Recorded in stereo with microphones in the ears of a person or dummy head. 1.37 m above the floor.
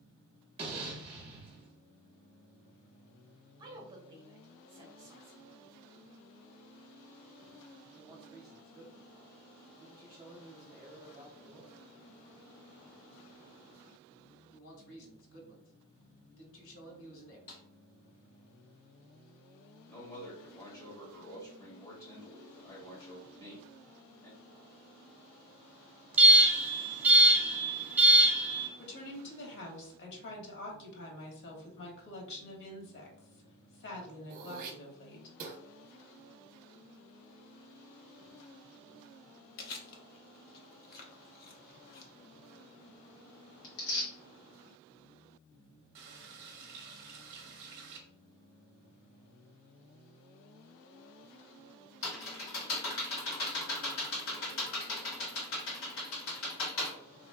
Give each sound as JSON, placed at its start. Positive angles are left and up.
{"t": 0.6, "sound": "an explosion", "side_deg": -25, "distance_m": 0.9}
{"t": 3.6, "sound": "a woman speaking", "side_deg": -20, "distance_m": 0.9}
{"t": 7.9, "sound": "a man speaking", "side_deg": -30, "distance_m": 1.5}
{"t": 14.5, "sound": "a man speaking", "side_deg": 70, "distance_m": 1.7}
{"t": 17.5, "sound": "a snare drum", "side_deg": 50, "distance_m": 1.0}
{"t": 19.9, "sound": "a man speaking", "side_deg": 20, "distance_m": 1.9}
{"t": 26.1, "sound": "an alarm", "side_deg": -10, "distance_m": 0.9}
{"t": 28.8, "sound": "a woman speaking", "side_deg": 60, "distance_m": 1.3}
{"t": 34.3, "sound": "throat clearing", "side_deg": -45, "distance_m": 0.7}
{"t": 39.6, "sound": "chewing", "side_deg": 55, "distance_m": 0.8}
{"t": 43.6, "sound": "tearing paper", "side_deg": 65, "distance_m": 1.1}
{"t": 46.0, "sound": "a running tap", "side_deg": -50, "distance_m": 0.6}
{"t": 52.0, "sound": "typing on a keyboard", "side_deg": 70, "distance_m": 1.5}